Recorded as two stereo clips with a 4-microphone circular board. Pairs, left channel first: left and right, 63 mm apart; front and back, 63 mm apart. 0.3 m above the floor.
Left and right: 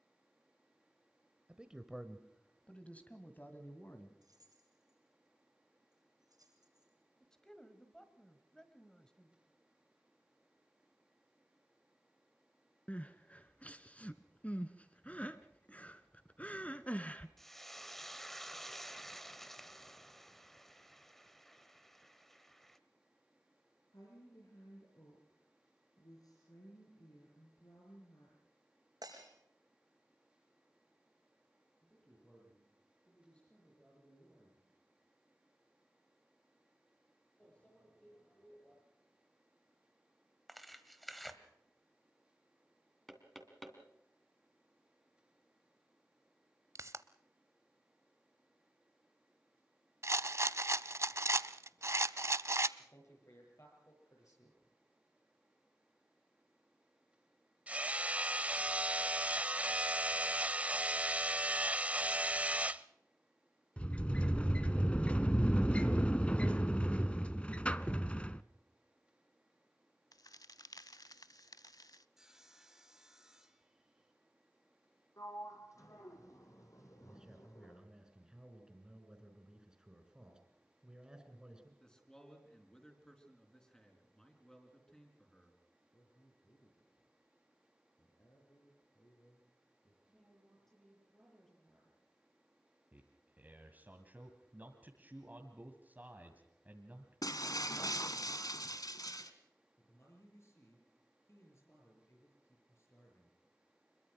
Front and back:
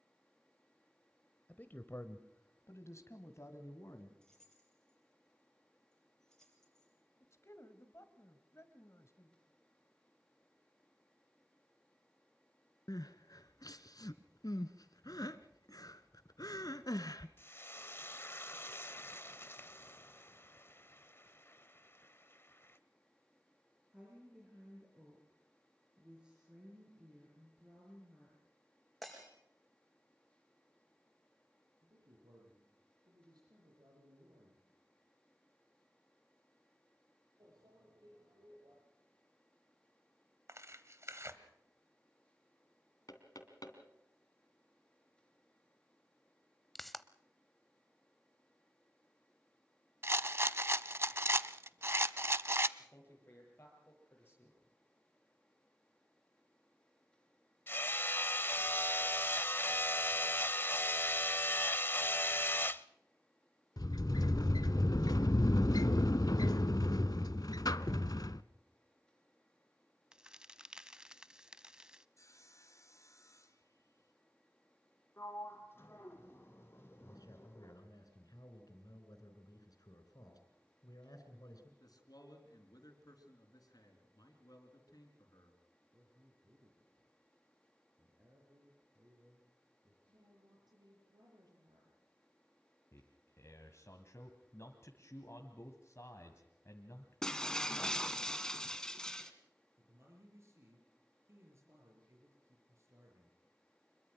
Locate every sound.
1.5 s a man speaking: 40° right, 1.1 m; by 4.1 s 35° left, 2.5 m
4.2 s keys jangling: 80° right, 4.5 m
7.2 s a man speaking: 10° left, 1.9 m
12.9 s crying: 20° left, 0.9 m
17.4 s frying: 5° left, 0.9 m
23.9 s a woman speaking: 105° left, 5.5 m
29.0 s breaking glass: 90° right, 6.5 m
31.8 s a man speaking: 165° left, 9 m
37.4 s a microwave: 160° left, 8.5 m
40.5 s tearing paper: straight behind, 1.5 m
43.1 s knocking: 5° left, 2.5 m
46.8 s a pop: 85° right, 0.7 m
50.0 s a rattle: 130° right, 0.6 m
52.8 s a man speaking: 55° left, 7.5 m
57.7 s hammering: 35° right, 0.5 m
63.8 s a sliding door: 20° left, 0.5 m
70.1 s a crack: 100° left, 0.5 m
72.2 s sawing: 10° right, 2.5 m
75.2 s a sliding door: 55° left, 3 m
77.0 s a man speaking: 15° right, 4 m
81.8 s a man speaking: 10° left, 4.5 m
85.9 s a man speaking: 120° left, 4.5 m
90.1 s a woman speaking: 175° left, 8 m
92.9 s a man speaking: 35° right, 1.8 m
97.2 s breaking glass: 80° left, 1.4 m
99.8 s a man speaking: 135° left, 5 m